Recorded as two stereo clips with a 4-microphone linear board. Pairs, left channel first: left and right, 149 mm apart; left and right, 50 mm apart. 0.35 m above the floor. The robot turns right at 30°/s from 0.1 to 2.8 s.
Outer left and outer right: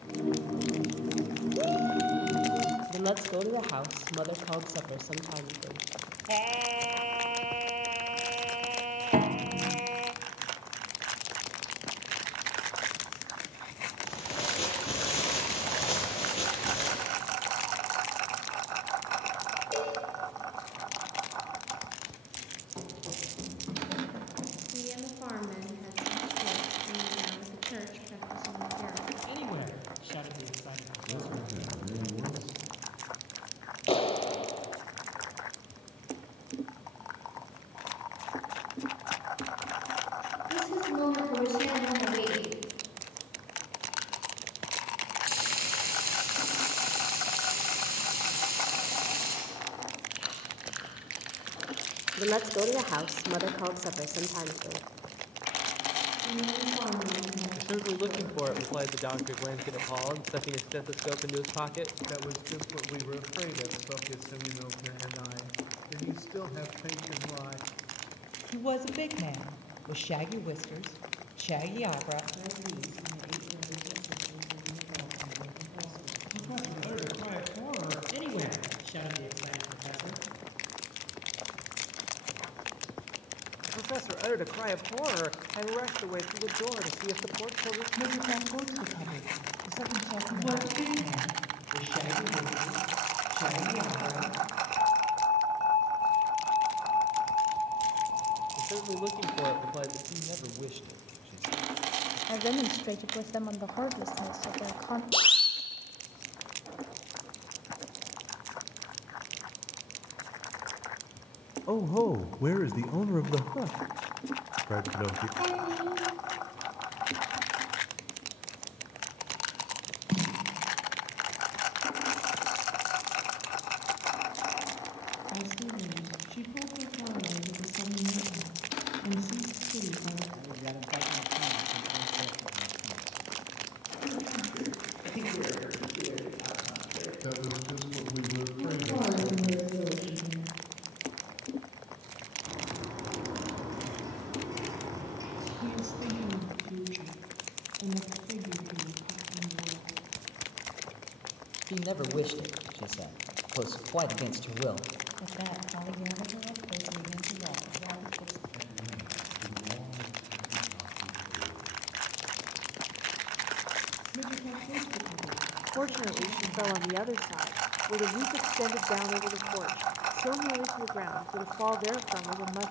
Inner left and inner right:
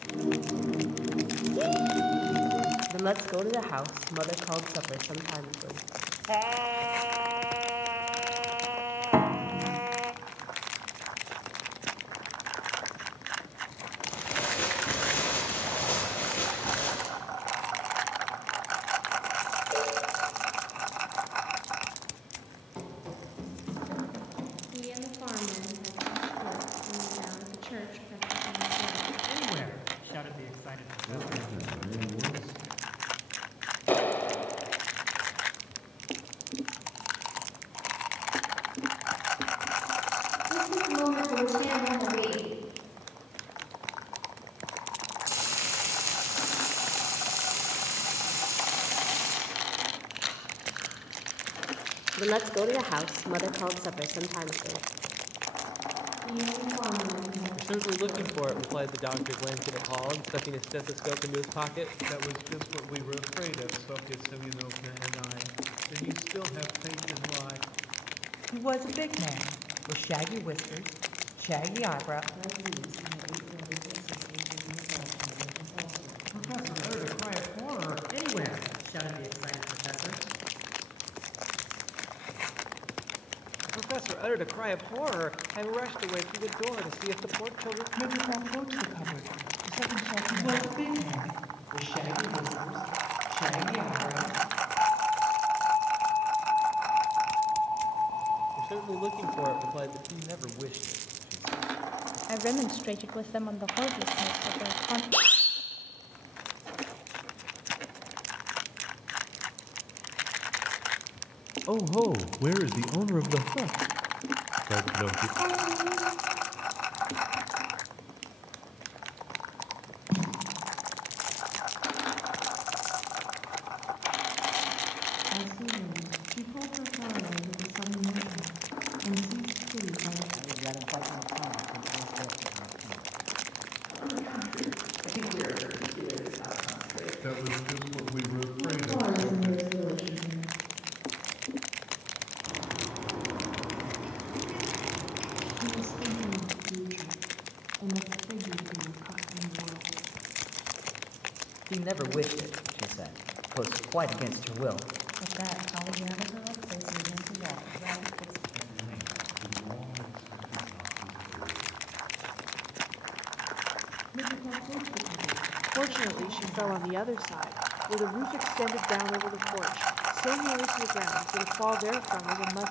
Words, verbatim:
Then let's go to the house. Mother called supper some time ago. He and the farmman had some kids sitting down at the church practicing the piano. Where? Shouted the excited Priscilla. Then let's go to the house. Mother called supper some time ago. As soon as we're looking for it, replied the doctor, glancing at Paul and stuffing his stethoscope into his pocket. That was just what we were afraid of, Sophia Semyonovna and I. Then you still have faith in life. He was a big man, with shaggy whiskers, shaggy eyebrows. Professor, I heard a cry of horror. Anywhere, shouted the excited professor. Professor uttered a cry of horror and rushed away through the door to see if the poor children... Make yourself go to the cupboard. It doesn't talk to He was a big man, with shaggy whiskers, shaggy eyebrows. We're certainly looking for it, replied the he never wished it. I remonstrated with them on the heartlessness of their conduct. Oh ho, where is the owner of the hut? Cried Pinocchio. As he ran, he pulled her far away with a sudden movement, and ceased pity by the I would rather bite my tongue than force the rest of my tongue. That was just what we were afraid of. He never wished it, she said. It was quite against her will. But that I would rather her have taken than to walk around the place. At length, the long-expected doctor appeared. Fortunately, she fell on the other side, where the roof extended down over the porch, so nearly to the ground that a fall therefrom was a must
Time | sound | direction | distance
1.5 | a shout | 40° right | 1.4 m
2.9 | a woman speaking | 40° right (ahead or behind) | 1.6 m
6.3 | singing | 55° right (ahead or behind) | 0.7 m
9.1 | a piano | 60° right (ahead or behind) | 0.9 m
14.1 | tearing paper | 40° left (ahead or behind) | 9.5 m
19.7 | a cowbell | 60° left (ahead or behind) | 8.5 m
22.8 | running footsteps | 25° right (ahead or behind) | 7 m
24.7 | a woman speaking | centre (ahead or behind) | 6 m
29.3 | a man speaking | 35° left (ahead or behind) | 2.5 m
31.0 | a man speaking | 25° right (ahead or behind) | 5 m
33.9 | a clap | 40° left (ahead or behind) | 1.2 m
40.5 | a woman speaking | 75° left (ahead or behind) | 9 m
45.3 | frying | 85° right | 5.5 m
50.1 | keys jangling | 5° right (ahead or behind) | 4 m
52.2 | a woman speaking | 20° right (ahead or behind) | 1.4 m
56.2 | a woman speaking | 20° right (ahead or behind) | 10 m
57.5 | a man speaking | 10° left (ahead or behind) | 0.9 m
62.1 | a man speaking | 20° left (ahead or behind) | 1.7 m
68.5 | a woman speaking | 50° left (ahead or behind) | 1.6 m
72.3 | a woman speaking | 65° right (ahead or behind) | 7 m
76.3 | a man speaking | 50° left (ahead or behind) | 2.5 m
78.1 | a man speaking | 50° left (ahead or behind) | 4.5 m
83.7 | a man speaking | 20° left (ahead or behind) | 1.2 m
88.0 | a woman speaking | 20° left (ahead or behind) | 2.5 m
90.3 | a woman speaking | 5° left (ahead or behind) | 9 m
94.8 | an alarm | 65° left (ahead or behind) | 8.5 m
98.6 | a man speaking | 10° right (ahead or behind) | 1.3 m
100.1 | a man speaking | 45° right (ahead or behind) | 1.5 m
102.3 | a woman speaking | 25° left (ahead or behind) | 1.2 m
105.1 | a siren | 35° left (ahead or behind) | 2.5 m
111.7 | a man speaking | 20° left (ahead or behind) | 0.8 m
115.4 | a child speaking | 40° right (ahead or behind) | 2.5 m
120.1 | a snare drum | 40° right (ahead or behind) | 3 m
125.3 | a woman speaking | 45° left (ahead or behind) | 3 m
130.3 | a man speaking | 65° right (ahead or behind) | 2 m
134.0 | a man speaking | 50° left (ahead or behind) | 9.5 m
137.2 | a man speaking | 35° left (ahead or behind) | 2.5 m
138.6 | a woman speaking | 30° left (ahead or behind) | 8 m
142.5 | a bird | 20° right (ahead or behind) | 6 m
145.6 | a woman speaking | 55° right (ahead or behind) | 3.5 m
151.7 | a man speaking | 40° left (ahead or behind) | 2.0 m
155.2 | a woman speaking | 45° left (ahead or behind) | 2.5 m
158.5 | a man speaking | 15° left (ahead or behind) | 7.5 m
164.1 | a woman speaking | 45° left (ahead or behind) | 5 m
165.8 | a woman speaking | 15° right (ahead or behind) | 0.8 m